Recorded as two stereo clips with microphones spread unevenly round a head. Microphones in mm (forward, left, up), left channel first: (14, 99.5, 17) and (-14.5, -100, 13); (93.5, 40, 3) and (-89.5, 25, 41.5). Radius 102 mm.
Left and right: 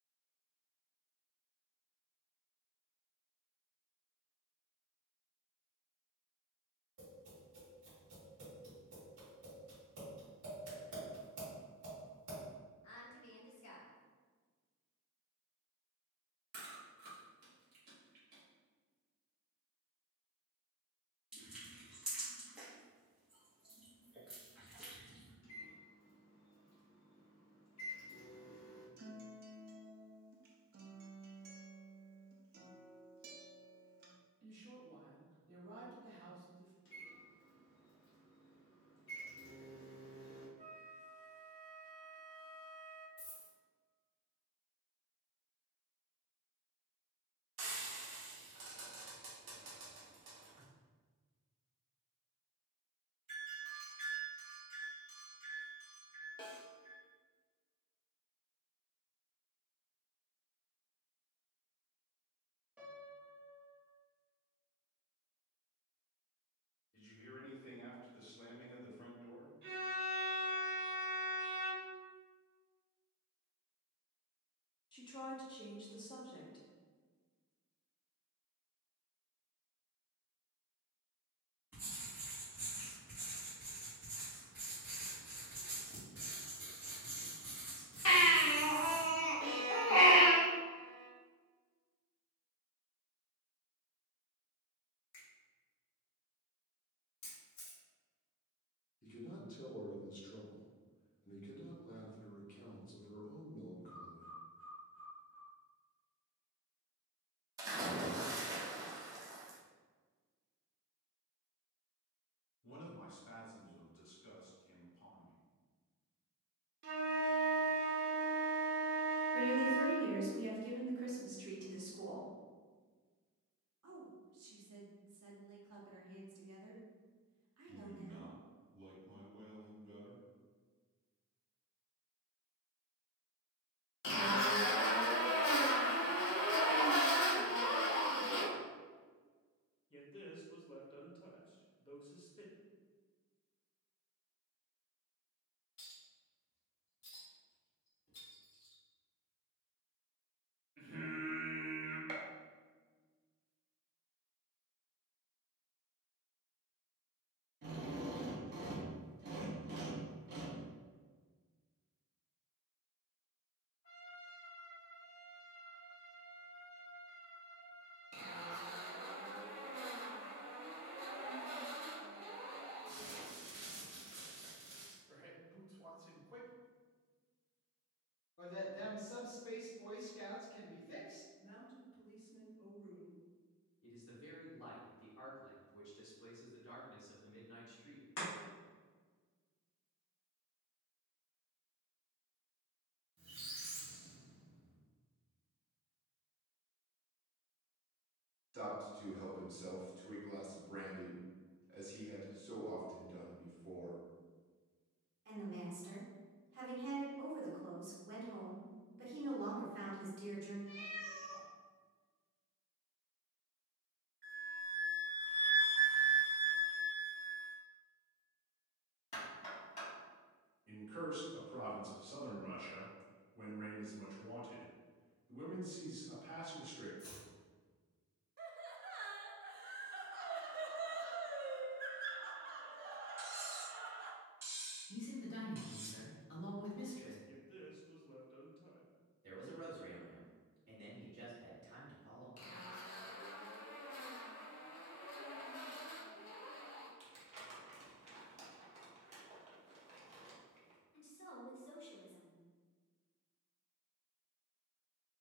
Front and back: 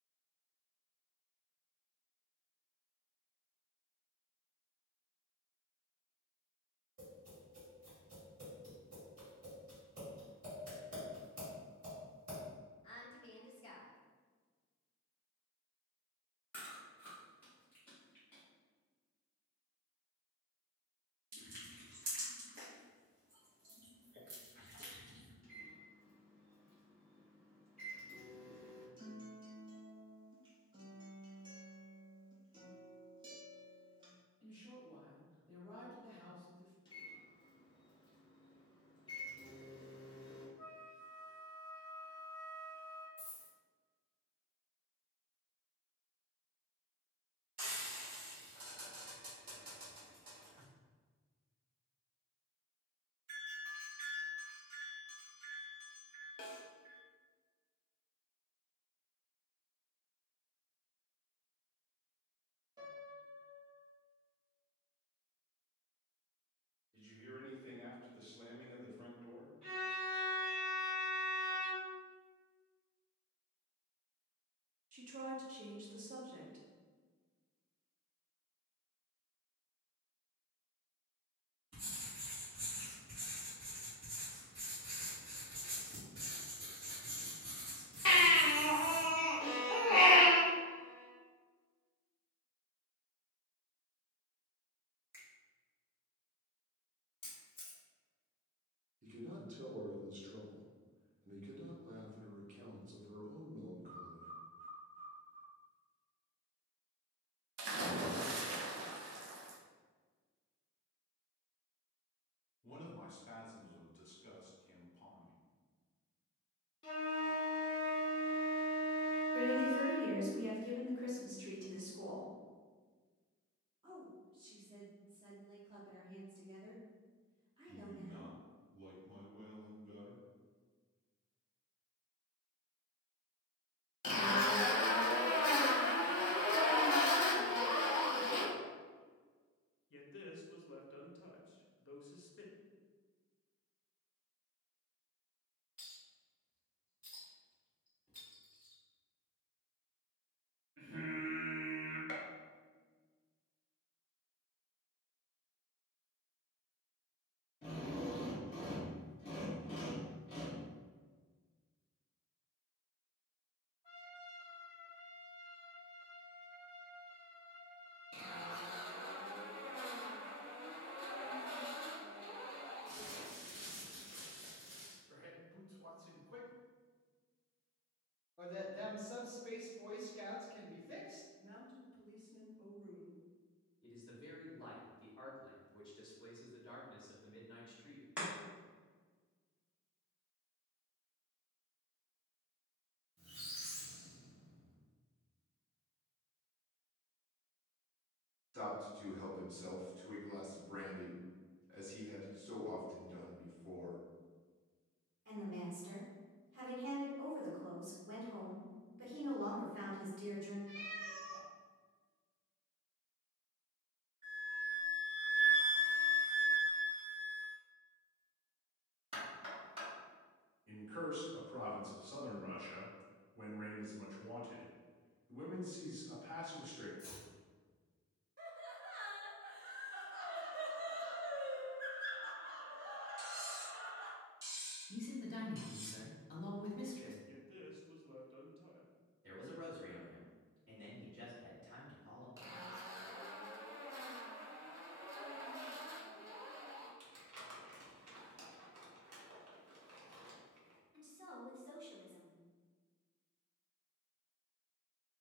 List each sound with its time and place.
7.0 s tapping: 130° right, 1.7 m
12.8 s a woman speaking: 65° left, 1.1 m
16.5 s chewing: 90° right, 1.3 m
21.3 s crushing: 175° left, 1.3 m
25.4 s a microwave: 90° left, 1.2 m
29.0 s a guitar: 125° right, 0.5 m
34.4 s a woman speaking: 95° right, 1.6 m
36.9 s a microwave: 75° left, 1.0 m
40.6 s a flute: 45° right, 0.6 m
43.2 s a dropped coin: 95° left, 1.2 m
47.6 s frying: 125° right, 1.2 m
53.3 s a doorbell: 155° right, 1.6 m
56.4 s a snare drum: 30° left, 0.7 m
62.8 s a piano: straight behind, 0.6 m
66.9 s a man speaking: 120° left, 1.8 m
69.6 s a violin: 95° right, 1.5 m
74.9 s a woman speaking: 150° left, 0.8 m
81.7 s writing: 175° right, 1.4 m
88.0 s a baby crying: 70° left, 1.5 m
89.4 s a violin: 60° right, 0.8 m
95.1 s a finger snap: 110° left, 1.2 m
97.2 s a camera shutter: 70° left, 1.2 m
99.0 s a man speaking: 135° left, 0.9 m
103.9 s a bird: 120° right, 0.8 m
107.6 s a splash: 175° right, 0.6 m
112.6 s a man speaking: 55° left, 1.4 m
116.8 s a flute: 70° right, 0.6 m
119.3 s a woman speaking: 140° right, 1.4 m
123.8 s a woman speaking: 110° right, 0.9 m
127.7 s a man speaking: 130° right, 1.7 m
134.0 s a zipper: 55° left, 1.2 m
139.9 s a man speaking: 20° left, 0.7 m
145.8 s a clink: 110° left, 1.8 m
150.8 s singing: 145° right, 0.8 m
152.1 s a gunshot: 35° right, 0.5 m
157.6 s a drill: 65° right, 1.0 m
163.8 s a trumpet: 125° left, 1.5 m
168.1 s a zipper: 145° right, 0.9 m
172.8 s crumpling: 145° right, 1.5 m
175.1 s a man speaking: 175° right, 1.6 m
178.4 s a woman speaking: 105° left, 1.2 m
181.4 s a woman speaking: 115° left, 1.6 m
183.8 s a man speaking: 75° left, 1.4 m
188.2 s chopping: 105° left, 1.1 m
193.2 s a squeak: 155° right, 0.8 m
198.5 s a man speaking: 140° right, 1.9 m
205.2 s a woman speaking: 135° right, 1.5 m
210.7 s a cat meowing: 130° right, 1.3 m
214.2 s a flute: 120° right, 1.9 m
219.1 s knocking: 135° left, 1.5 m
220.7 s a man speaking: 140° right, 1.9 m
227.0 s chopping: 45° left, 1.3 m
228.4 s laughter: 140° right, 0.5 m
233.2 s cutlery clinking: 165° right, 0.8 m
234.9 s a man speaking: 50° left, 1.2 m
237.2 s a man speaking: 140° left, 0.8 m
239.2 s a man speaking: 140° right, 1.8 m
242.4 s a zipper: 125° left, 0.6 m
247.0 s crumpling: 155° right, 0.9 m
250.9 s a woman speaking: 115° left, 1.5 m